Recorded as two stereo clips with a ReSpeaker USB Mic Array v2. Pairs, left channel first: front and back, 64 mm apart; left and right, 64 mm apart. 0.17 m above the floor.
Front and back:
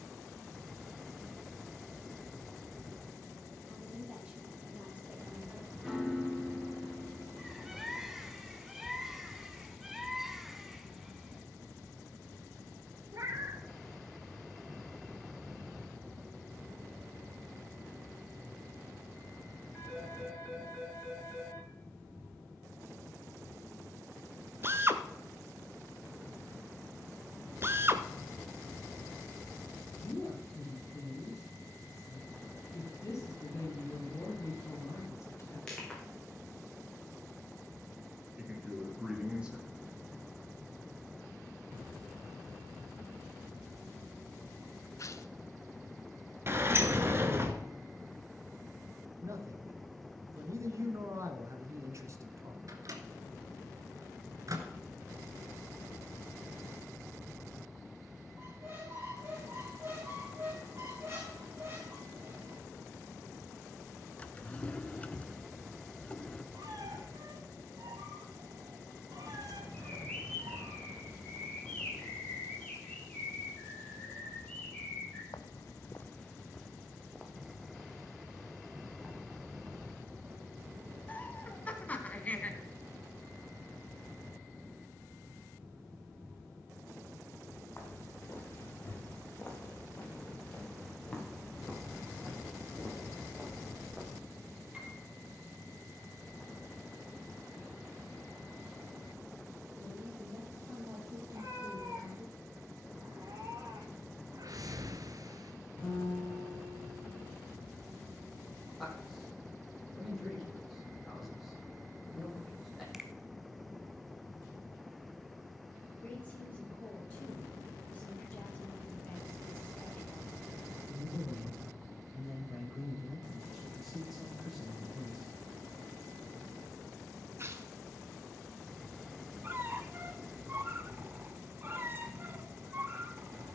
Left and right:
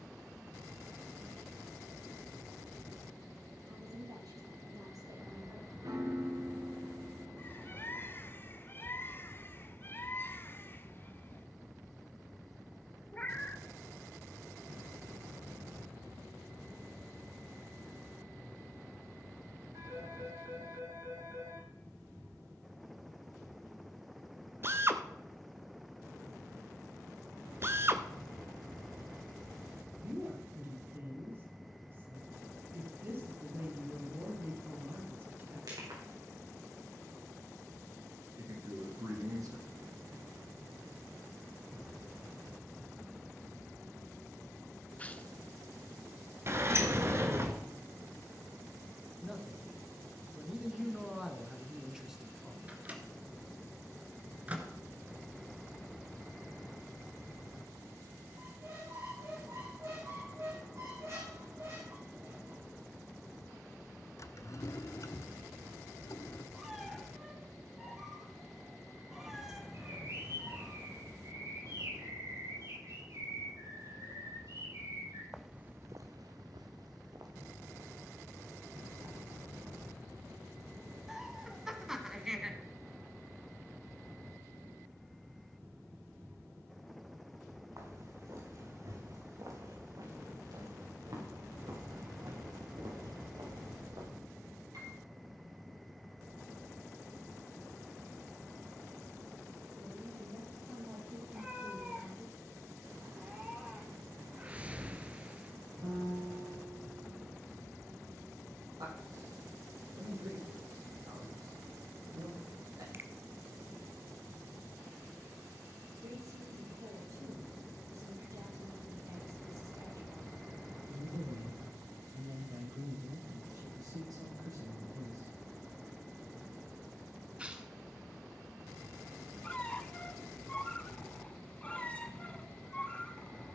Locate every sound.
3.7 s a woman speaking: 105° right, 4.5 m; by 5.7 s 125° right, 3 m
5.8 s a piano: 90° right, 1.8 m
7.4 s a bird: 100° left, 0.7 m
13.1 s a cat meowing: 150° left, 1.2 m
19.7 s a phone ringing: 85° right, 9.5 m
24.6 s a drill: 135° right, 0.8 m
30.0 s a woman speaking: 40° right, 4 m
35.7 s crushing: 80° right, 4.5 m
38.4 s a man speaking: 110° right, 3.5 m
45.0 s tearing paper: 25° left, 0.7 m
46.5 s a sliding door: 135° right, 1.3 m
49.2 s a man speaking: 175° right, 1.6 m
52.7 s a microwave: 155° right, 1.8 m
58.4 s a squeak: 130° right, 5.5 m
64.2 s a drawer: 65° left, 0.6 m
66.5 s a squeak: 175° right, 2.5 m
69.7 s a bird: 70° right, 5.5 m
75.3 s footsteps: 5° right, 0.9 m; by 81.0 s 110° right, 7 m
81.1 s laughter: 20° right, 1.4 m
87.8 s footsteps: 55° right, 5.5 m; by 94.1 s 100° right, 6.5 m
94.7 s a piano: 105° right, 4 m
99.8 s a woman speaking: 140° right, 4.5 m
101.3 s a cat meowing: 160° right, 4 m
104.3 s a whoosh: 160° right, 0.6 m
105.8 s a guitar: 100° right, 4 m
108.8 s a man speaking: 90° right, 7.5 m
112.9 s a finger snap: 100° right, 1.0 m
116.0 s a woman speaking: 70° right, 5.5 m
120.9 s a man speaking: 95° right, 8 m
127.4 s tearing paper: 160° right, 1.0 m
129.4 s a squeak: 145° left, 1.1 m